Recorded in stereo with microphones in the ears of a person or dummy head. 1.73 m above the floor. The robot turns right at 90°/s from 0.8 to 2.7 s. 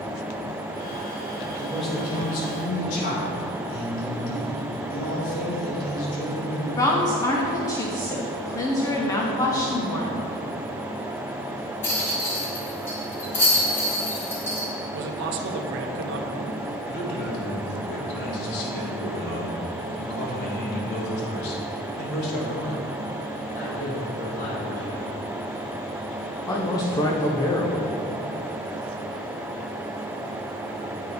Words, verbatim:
Brahms Arnica Tooth Soap, Cleanser and Mouthwash in one. Was it possible the grant could not? I don't get out the plans to see it. Cultivating both those person. And most are one. Almost trying to bear.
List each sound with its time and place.
1.6 s a man speaking: 25° right, 2.5 m; by 6.7 s 80° left, 2.5 m
6.8 s a woman speaking: 20° left (ahead or behind), 0.7 m
11.8 s a rattle: 10° left (ahead or behind), 1.4 m
14.9 s a man speaking: 60° right (ahead or behind), 0.9 m
16.9 s a man speaking: 65° left (ahead or behind), 2.5 m
23.6 s a man speaking: 40° left (ahead or behind), 1.9 m
26.5 s a man speaking: 15° left (ahead or behind), 0.7 m